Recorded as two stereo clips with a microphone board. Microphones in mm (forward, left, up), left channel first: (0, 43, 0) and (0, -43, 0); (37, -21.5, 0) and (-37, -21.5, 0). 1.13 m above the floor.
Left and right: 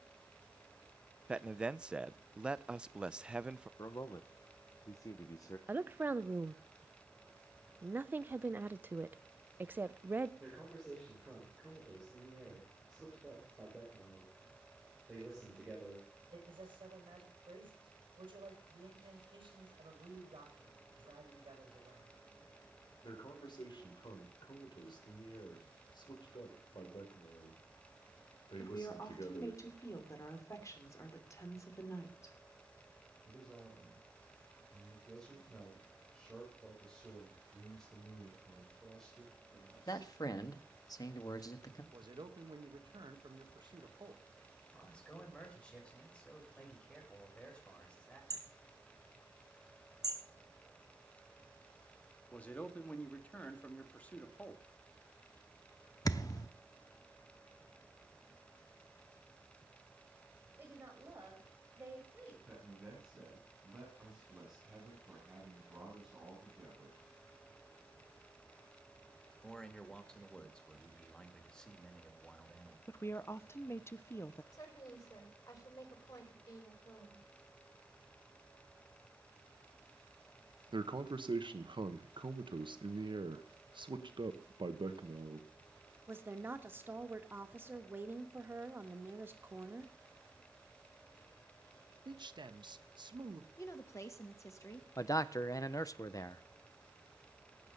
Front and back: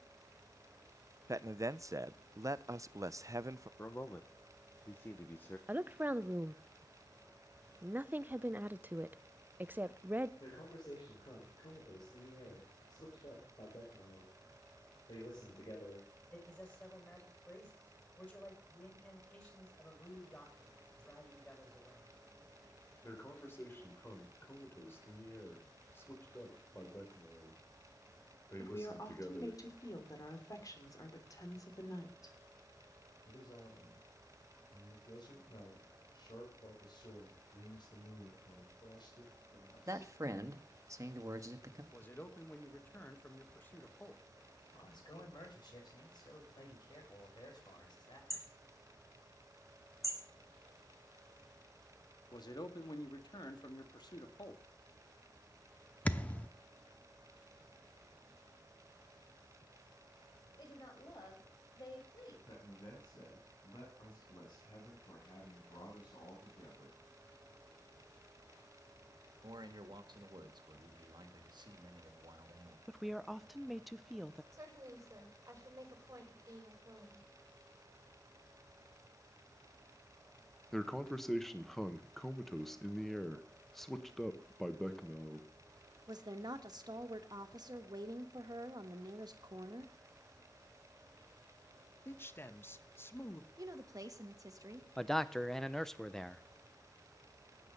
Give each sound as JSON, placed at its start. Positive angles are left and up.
{"t": 1.3, "sound": "a man speaking", "azimuth_deg": -165, "distance_m": 0.5}
{"t": 3.8, "sound": "a man speaking", "azimuth_deg": 55, "distance_m": 0.8}
{"t": 5.7, "sound": "a woman speaking", "azimuth_deg": -140, "distance_m": 0.5}
{"t": 10.4, "sound": "a man speaking", "azimuth_deg": -5, "distance_m": 5.5}
{"t": 16.3, "sound": "a man speaking", "azimuth_deg": -65, "distance_m": 6.0}
{"t": 23.0, "sound": "a man speaking", "azimuth_deg": 60, "distance_m": 4.0}
{"t": 28.6, "sound": "a woman speaking", "azimuth_deg": 35, "distance_m": 2.5}
{"t": 33.3, "sound": "a man speaking", "azimuth_deg": 5, "distance_m": 4.0}
{"t": 39.9, "sound": "a man speaking", "azimuth_deg": 135, "distance_m": 1.4}
{"t": 41.9, "sound": "a man speaking", "azimuth_deg": -65, "distance_m": 1.7}
{"t": 44.7, "sound": "a man speaking", "azimuth_deg": 15, "distance_m": 6.0}
{"t": 48.3, "sound": "hammering", "azimuth_deg": -45, "distance_m": 3.0}
{"t": 52.3, "sound": "a man speaking", "azimuth_deg": 15, "distance_m": 1.9}
{"t": 56.0, "sound": "a thud", "azimuth_deg": 65, "distance_m": 0.8}
{"t": 60.6, "sound": "a woman speaking", "azimuth_deg": -25, "distance_m": 6.5}
{"t": 62.5, "sound": "a man speaking", "azimuth_deg": -15, "distance_m": 8.0}
{"t": 69.4, "sound": "a man speaking", "azimuth_deg": 170, "distance_m": 2.0}
{"t": 72.9, "sound": "a woman speaking", "azimuth_deg": 90, "distance_m": 0.6}
{"t": 74.5, "sound": "a woman speaking", "azimuth_deg": 130, "distance_m": 5.5}
{"t": 80.7, "sound": "a man speaking", "azimuth_deg": -85, "distance_m": 1.2}
{"t": 86.1, "sound": "a woman speaking", "azimuth_deg": -155, "distance_m": 1.4}
{"t": 92.0, "sound": "a man speaking", "azimuth_deg": -60, "distance_m": 0.8}
{"t": 93.6, "sound": "a woman speaking", "azimuth_deg": 145, "distance_m": 1.8}
{"t": 95.0, "sound": "a man speaking", "azimuth_deg": 80, "distance_m": 0.7}